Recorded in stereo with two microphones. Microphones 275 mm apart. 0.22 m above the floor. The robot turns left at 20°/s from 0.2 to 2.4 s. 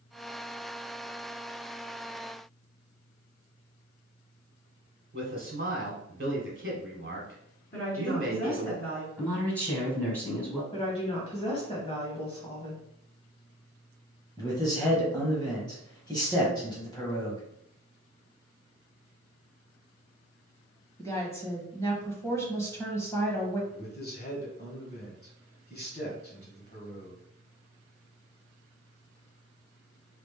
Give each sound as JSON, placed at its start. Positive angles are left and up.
{"t": 5.1, "sound": "a man speaking", "side_deg": -45, "distance_m": 1.4}
{"t": 7.7, "sound": "a woman speaking", "side_deg": 35, "distance_m": 1.8}
{"t": 9.2, "sound": "a man speaking", "side_deg": 5, "distance_m": 1.3}
{"t": 10.7, "sound": "a woman speaking", "side_deg": 20, "distance_m": 1.2}
{"t": 14.4, "sound": "a man speaking", "side_deg": 15, "distance_m": 1.0}
{"t": 21.0, "sound": "a woman speaking", "side_deg": 10, "distance_m": 1.0}
{"t": 23.7, "sound": "a man speaking", "side_deg": 35, "distance_m": 1.2}